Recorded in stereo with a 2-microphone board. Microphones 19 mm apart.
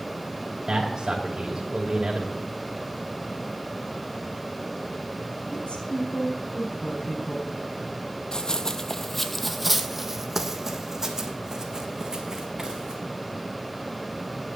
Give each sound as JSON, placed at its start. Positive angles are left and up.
{"t": 0.7, "sound": "a man speaking", "side_deg": -50, "distance_m": 2.5}
{"t": 5.5, "sound": "a woman speaking", "side_deg": 75, "distance_m": 4.0}
{"t": 8.3, "sound": "running footsteps", "side_deg": 40, "distance_m": 0.8}